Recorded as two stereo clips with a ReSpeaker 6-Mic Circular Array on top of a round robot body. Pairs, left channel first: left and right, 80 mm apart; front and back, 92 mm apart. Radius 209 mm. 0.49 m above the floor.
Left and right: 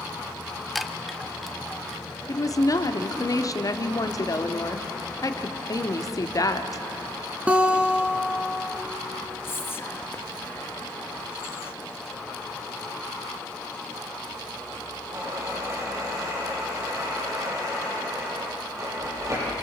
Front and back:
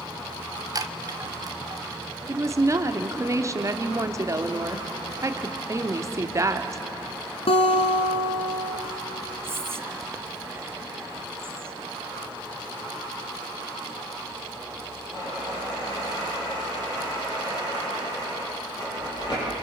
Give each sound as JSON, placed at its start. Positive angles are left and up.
{"t": 0.8, "sound": "a chime", "azimuth_deg": 180, "distance_m": 1.6}
{"t": 2.3, "sound": "a woman speaking", "azimuth_deg": 130, "distance_m": 1.8}
{"t": 7.5, "sound": "a guitar", "azimuth_deg": -15, "distance_m": 1.4}
{"t": 9.4, "sound": "whispering", "azimuth_deg": 135, "distance_m": 0.8}
{"t": 15.1, "sound": "a squeak", "azimuth_deg": -40, "distance_m": 9.5}